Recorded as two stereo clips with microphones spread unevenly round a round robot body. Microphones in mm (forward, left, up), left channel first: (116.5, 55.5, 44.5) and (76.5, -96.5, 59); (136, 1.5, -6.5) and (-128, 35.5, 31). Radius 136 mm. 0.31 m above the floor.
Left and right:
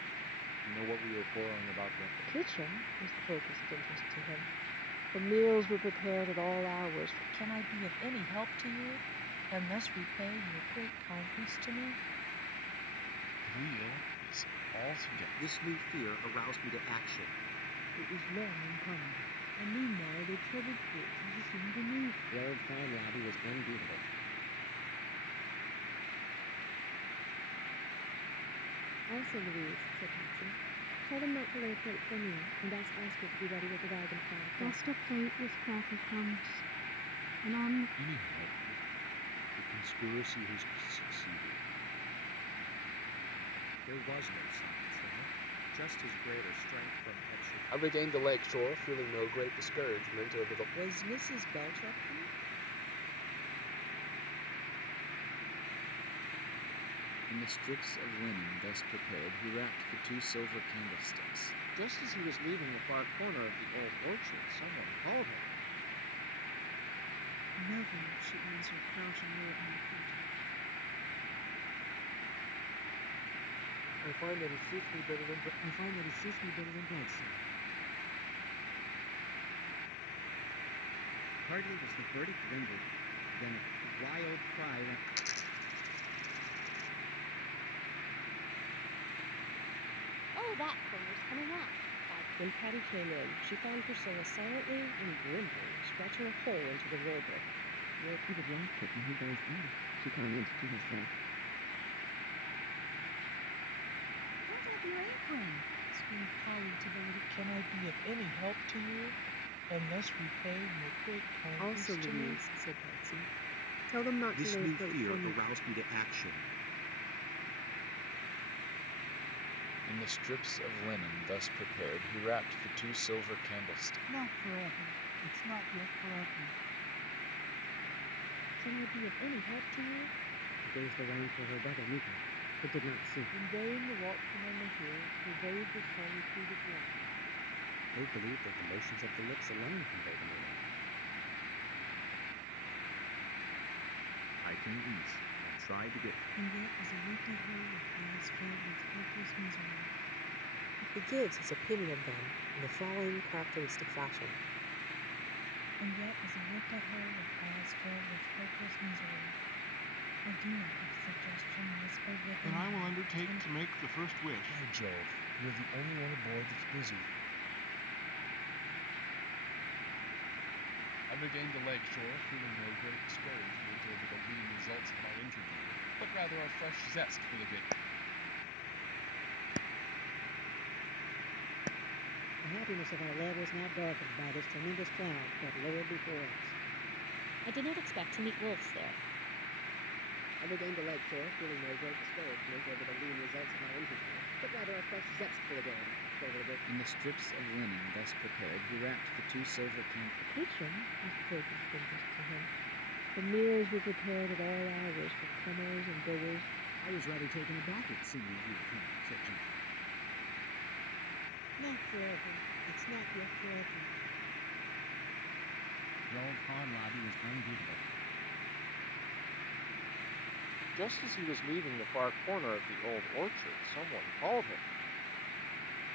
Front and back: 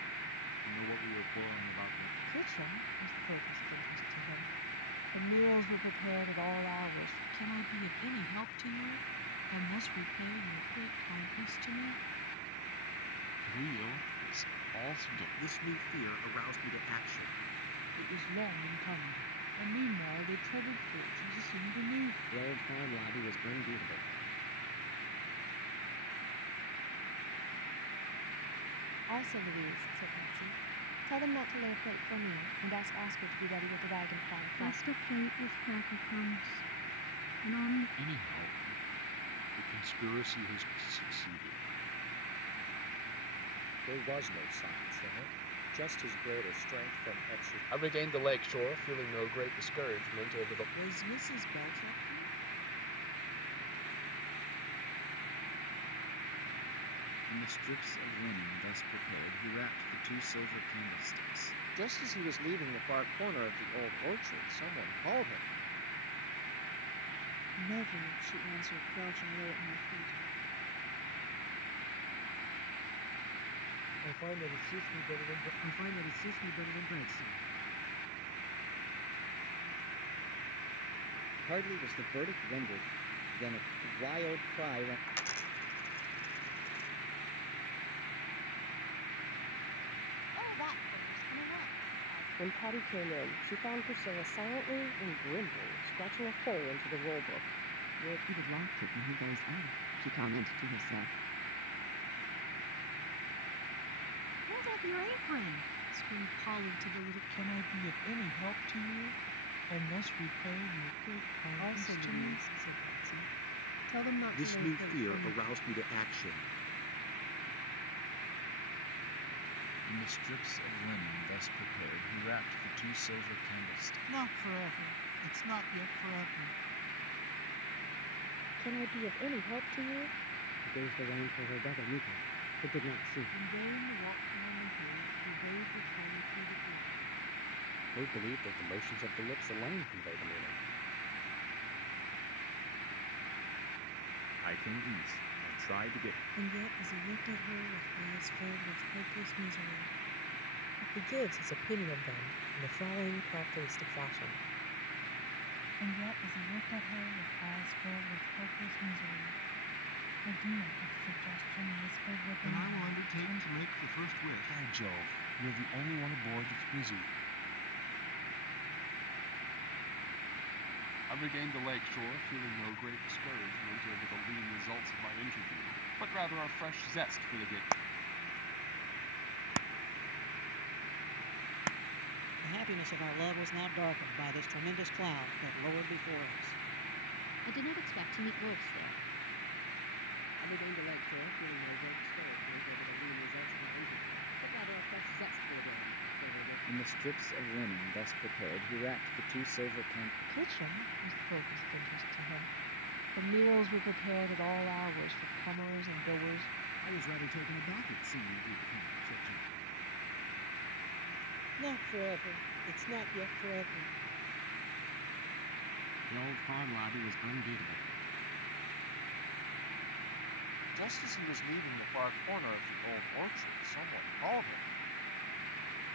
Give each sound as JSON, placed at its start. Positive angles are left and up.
{"t": 0.7, "sound": "a man speaking", "azimuth_deg": -45}
{"t": 2.2, "sound": "a woman speaking", "azimuth_deg": -20}
{"t": 7.3, "sound": "a woman speaking", "azimuth_deg": -25}
{"t": 13.4, "sound": "a man speaking", "azimuth_deg": 60}
{"t": 15.4, "sound": "a man speaking", "azimuth_deg": 15}
{"t": 18.0, "sound": "a woman speaking", "azimuth_deg": 150}
{"t": 22.3, "sound": "a man speaking", "azimuth_deg": 45}
{"t": 29.1, "sound": "a woman speaking", "azimuth_deg": 165}
{"t": 34.6, "sound": "a woman speaking", "azimuth_deg": -45}
{"t": 38.0, "sound": "a man speaking", "azimuth_deg": -145}
{"t": 43.9, "sound": "a man speaking", "azimuth_deg": 105}
{"t": 47.7, "sound": "a man speaking", "azimuth_deg": 60}
{"t": 50.8, "sound": "a woman speaking", "azimuth_deg": -50}
{"t": 57.3, "sound": "a man speaking", "azimuth_deg": 20}
{"t": 61.8, "sound": "a man speaking", "azimuth_deg": -130}
{"t": 67.6, "sound": "a woman speaking", "azimuth_deg": -110}
{"t": 74.0, "sound": "a man speaking", "azimuth_deg": 20}
{"t": 75.6, "sound": "a man speaking", "azimuth_deg": 30}
{"t": 81.5, "sound": "a man speaking", "azimuth_deg": 100}
{"t": 85.1, "sound": "a dropped coin", "azimuth_deg": 75}
{"t": 90.3, "sound": "a woman speaking", "azimuth_deg": -20}
{"t": 92.4, "sound": "a woman speaking", "azimuth_deg": -90}
{"t": 98.3, "sound": "a woman speaking", "azimuth_deg": -150}
{"t": 104.5, "sound": "a woman speaking", "azimuth_deg": -145}
{"t": 107.3, "sound": "a woman speaking", "azimuth_deg": -65}
{"t": 111.6, "sound": "a woman speaking", "azimuth_deg": 0}
{"t": 114.3, "sound": "a man speaking", "azimuth_deg": -80}
{"t": 119.9, "sound": "a man speaking", "azimuth_deg": -10}
{"t": 124.1, "sound": "a man speaking", "azimuth_deg": 175}
{"t": 128.6, "sound": "a woman speaking", "azimuth_deg": 85}
{"t": 130.7, "sound": "a man speaking", "azimuth_deg": 50}
{"t": 133.3, "sound": "a woman speaking", "azimuth_deg": -45}
{"t": 137.9, "sound": "a man speaking", "azimuth_deg": -95}
{"t": 144.4, "sound": "a man speaking", "azimuth_deg": -135}
{"t": 146.4, "sound": "a woman speaking", "azimuth_deg": 115}
{"t": 150.9, "sound": "a woman speaking", "azimuth_deg": -45}
{"t": 155.8, "sound": "a woman speaking", "azimuth_deg": -95}
{"t": 162.4, "sound": "a man speaking", "azimuth_deg": -10}
{"t": 164.5, "sound": "a man speaking", "azimuth_deg": -115}
{"t": 171.1, "sound": "a man speaking", "azimuth_deg": 85}
{"t": 177.7, "sound": "hammering", "azimuth_deg": -165}
{"t": 182.4, "sound": "a man speaking", "azimuth_deg": 150}
{"t": 187.4, "sound": "a woman speaking", "azimuth_deg": -55}
{"t": 190.4, "sound": "a man speaking", "azimuth_deg": -40}
{"t": 196.7, "sound": "a man speaking", "azimuth_deg": -90}
{"t": 200.2, "sound": "a woman speaking", "azimuth_deg": -170}
{"t": 206.8, "sound": "a man speaking", "azimuth_deg": 25}
{"t": 211.6, "sound": "a man speaking", "azimuth_deg": 105}
{"t": 216.1, "sound": "a man speaking", "azimuth_deg": 125}
{"t": 220.8, "sound": "a man speaking", "azimuth_deg": -5}